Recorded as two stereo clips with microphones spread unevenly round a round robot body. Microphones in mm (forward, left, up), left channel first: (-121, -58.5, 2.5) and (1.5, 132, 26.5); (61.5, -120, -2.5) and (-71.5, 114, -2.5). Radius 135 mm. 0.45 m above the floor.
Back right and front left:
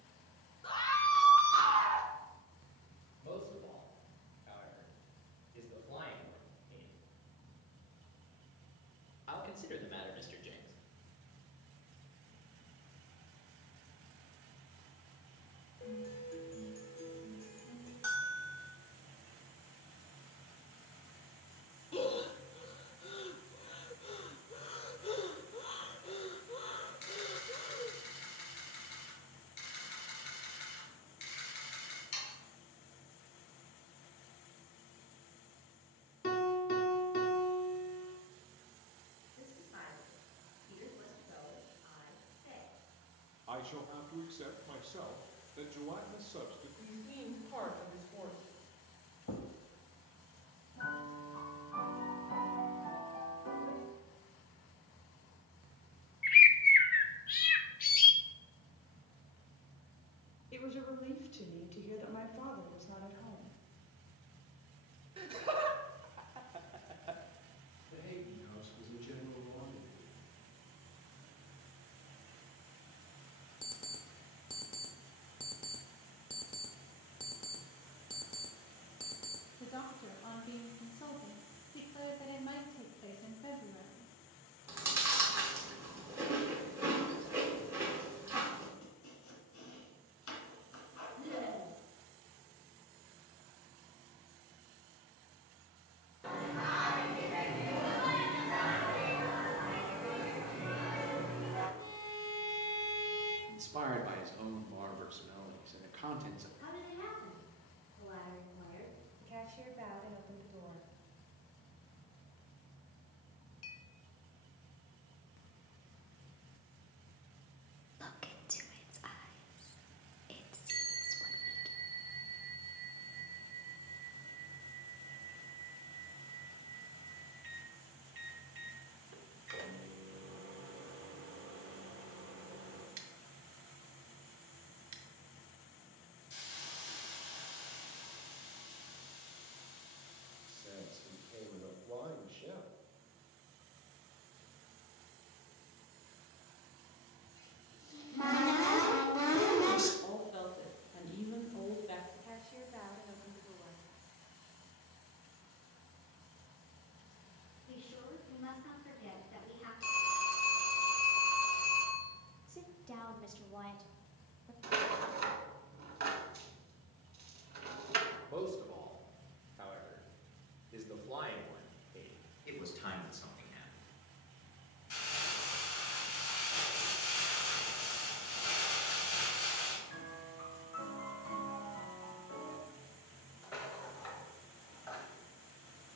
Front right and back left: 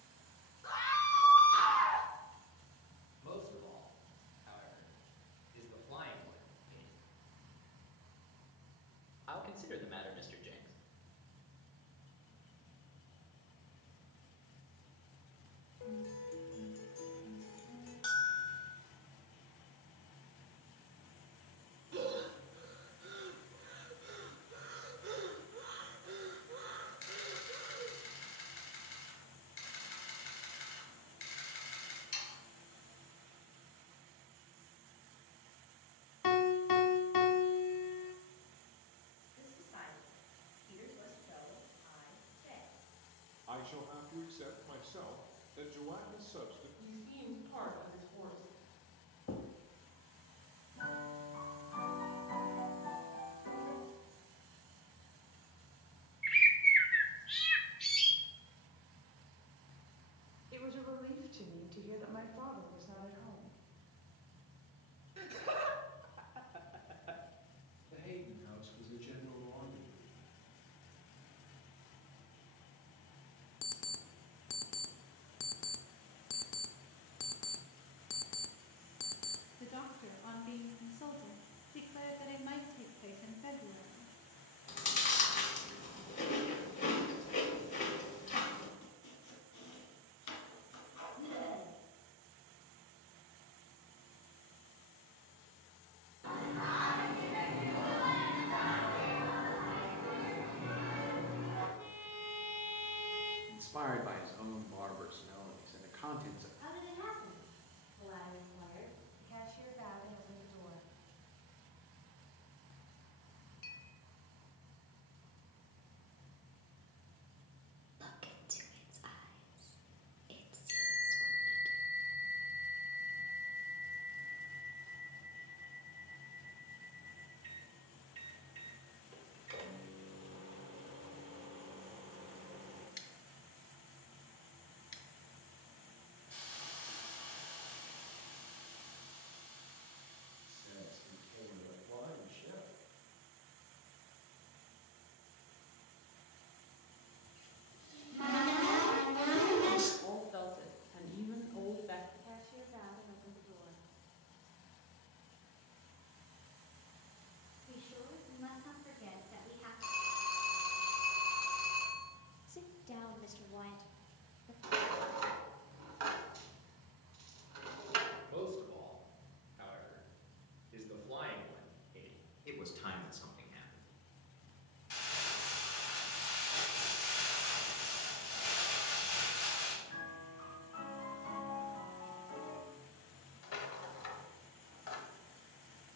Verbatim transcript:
Most of all, however, is the flying work painful? I'll consider the matter, Mister James. Mister Silent, Peters must go, I say. I shall have to accept myself that Joachim's substance is deemed part of his forces. It was a relief to me to hear that my father was not at home. The Hayden house was a general rendezvous. The doctor, on being consulted, declared that it might take place in February. Inspired by his own marvelous melodies and the contents of... How did it happen? The latter inquired. The cashier bowed and opened the door. Look into its eyes. It sees what we can. Says he came in a flying ship. All felt it, and even old Beck. The cashier bowed and opened the door. Be sure you must not forget that we have to... Sit down, Mister Wyatt. Most of all, however, is the flying one painful? It was time that something happened.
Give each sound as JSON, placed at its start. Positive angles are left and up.
{"t": 0.6, "sound": "a scream", "azimuth_deg": -125, "distance_m": 0.8}
{"t": 3.2, "sound": "a man speaking", "azimuth_deg": -75, "distance_m": 1.6}
{"t": 9.3, "sound": "a man speaking", "azimuth_deg": -140, "distance_m": 1.3}
{"t": 15.8, "sound": "a guitar", "azimuth_deg": -75, "distance_m": 1.1}
{"t": 18.0, "sound": "a bell", "azimuth_deg": -20, "distance_m": 1.1}
{"t": 21.9, "sound": "breathing", "azimuth_deg": 175, "distance_m": 0.5}
{"t": 27.0, "sound": "a camera shutter", "azimuth_deg": -105, "distance_m": 3.0}
{"t": 32.1, "sound": "sawing", "azimuth_deg": -120, "distance_m": 2.5}
{"t": 36.2, "sound": "a piano", "azimuth_deg": -60, "distance_m": 0.7}
{"t": 39.4, "sound": "a woman speaking", "azimuth_deg": -125, "distance_m": 2.5}
{"t": 43.5, "sound": "a man speaking", "azimuth_deg": 95, "distance_m": 0.7}
{"t": 46.8, "sound": "a woman speaking", "azimuth_deg": 155, "distance_m": 2.0}
{"t": 49.3, "sound": "a thud", "azimuth_deg": -115, "distance_m": 1.0}
{"t": 50.8, "sound": "a piano", "azimuth_deg": -90, "distance_m": 3.0}
{"t": 56.2, "sound": "a bird", "azimuth_deg": -150, "distance_m": 0.6}
{"t": 60.5, "sound": "a woman speaking", "azimuth_deg": -170, "distance_m": 1.5}
{"t": 65.2, "sound": "laughter", "azimuth_deg": 100, "distance_m": 0.8}
{"t": 67.9, "sound": "a man speaking", "azimuth_deg": -120, "distance_m": 2.5}
{"t": 73.6, "sound": "an alarm clock", "azimuth_deg": -65, "distance_m": 0.5}
{"t": 79.6, "sound": "a woman speaking", "azimuth_deg": -90, "distance_m": 0.8}
{"t": 84.7, "sound": "chewing", "azimuth_deg": -25, "distance_m": 1.1}
{"t": 88.8, "sound": "chopping", "azimuth_deg": -85, "distance_m": 2.0}
{"t": 91.2, "sound": "laughter", "azimuth_deg": 110, "distance_m": 1.8}
{"t": 96.2, "sound": "singing", "azimuth_deg": 150, "distance_m": 1.8}
{"t": 101.8, "sound": "a violin", "azimuth_deg": -165, "distance_m": 1.1}
{"t": 103.5, "sound": "a man speaking", "azimuth_deg": 45, "distance_m": 0.9}
{"t": 106.6, "sound": "a woman speaking", "azimuth_deg": -100, "distance_m": 3.5}
{"t": 109.2, "sound": "a woman speaking", "azimuth_deg": 115, "distance_m": 1.8}
{"t": 113.6, "sound": "a clink", "azimuth_deg": -115, "distance_m": 1.0}
{"t": 118.0, "sound": "whispering", "azimuth_deg": 170, "distance_m": 0.8}
{"t": 120.7, "sound": "a bell", "azimuth_deg": -10, "distance_m": 0.6}
{"t": 127.4, "sound": "a microwave", "azimuth_deg": 55, "distance_m": 1.0}
{"t": 133.0, "sound": "scissors", "azimuth_deg": 15, "distance_m": 0.6}
{"t": 136.3, "sound": "a hiss", "azimuth_deg": -145, "distance_m": 1.4}
{"t": 140.5, "sound": "a man speaking", "azimuth_deg": 130, "distance_m": 1.7}
{"t": 147.2, "sound": "a cupboard door", "azimuth_deg": 160, "distance_m": 1.9}
{"t": 150.0, "sound": "a woman speaking", "azimuth_deg": -135, "distance_m": 1.2}
{"t": 152.2, "sound": "a woman speaking", "azimuth_deg": 165, "distance_m": 0.8}
{"t": 157.7, "sound": "a woman speaking", "azimuth_deg": -145, "distance_m": 1.9}
{"t": 159.8, "sound": "a phone ringing", "azimuth_deg": -95, "distance_m": 3.0}
{"t": 162.5, "sound": "a woman speaking", "azimuth_deg": -55, "distance_m": 0.8}
{"t": 164.6, "sound": "a rattle", "azimuth_deg": 105, "distance_m": 1.0}
{"t": 168.3, "sound": "a man speaking", "azimuth_deg": 130, "distance_m": 1.5}
{"t": 172.4, "sound": "a man speaking", "azimuth_deg": -110, "distance_m": 1.7}
{"t": 174.9, "sound": "crumpling", "azimuth_deg": -110, "distance_m": 2.5}
{"t": 179.9, "sound": "a piano", "azimuth_deg": -95, "distance_m": 2.5}
{"t": 183.4, "sound": "a rattle", "azimuth_deg": -45, "distance_m": 0.9}